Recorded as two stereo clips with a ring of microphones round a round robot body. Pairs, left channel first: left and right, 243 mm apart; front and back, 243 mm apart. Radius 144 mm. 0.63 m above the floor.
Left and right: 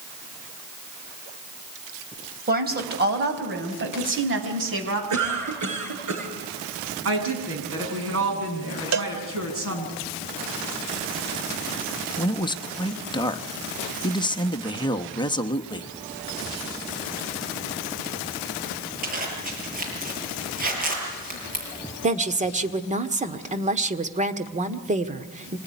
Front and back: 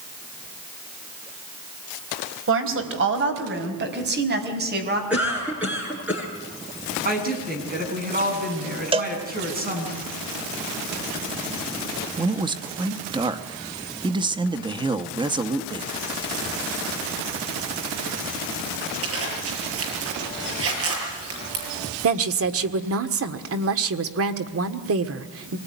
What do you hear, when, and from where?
2.5 s a woman speaking: 145° right, 4 m; by 5.0 s 130° right, 5.5 m
5.1 s a cough: 95° right, 7.5 m
7.0 s a woman speaking: 125° right, 7.5 m
8.9 s a cowbell: 110° right, 1.9 m
12.2 s a man speaking: 135° left, 1.1 m
19.0 s a zipper: 145° right, 7.5 m
22.0 s a woman speaking: 150° right, 1.7 m